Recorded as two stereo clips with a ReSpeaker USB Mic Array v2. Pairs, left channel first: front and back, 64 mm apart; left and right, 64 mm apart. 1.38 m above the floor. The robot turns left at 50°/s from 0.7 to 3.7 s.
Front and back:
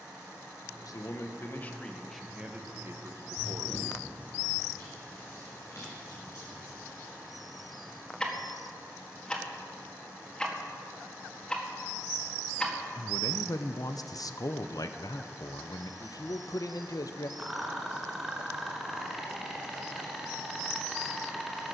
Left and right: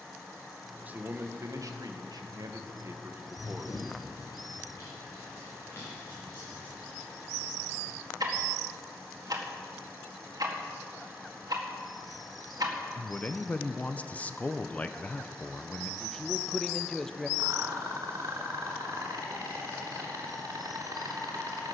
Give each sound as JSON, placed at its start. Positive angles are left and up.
{"t": 0.8, "sound": "a man speaking", "azimuth_deg": -20, "distance_m": 1.1}
{"t": 3.3, "sound": "running footsteps", "azimuth_deg": 95, "distance_m": 3.0}
{"t": 8.2, "sound": "ticking", "azimuth_deg": -75, "distance_m": 1.8}
{"t": 12.9, "sound": "a man speaking", "azimuth_deg": 25, "distance_m": 0.6}
{"t": 16.0, "sound": "a man speaking", "azimuth_deg": 10, "distance_m": 0.6}
{"t": 17.4, "sound": "a rattle", "azimuth_deg": -90, "distance_m": 3.0}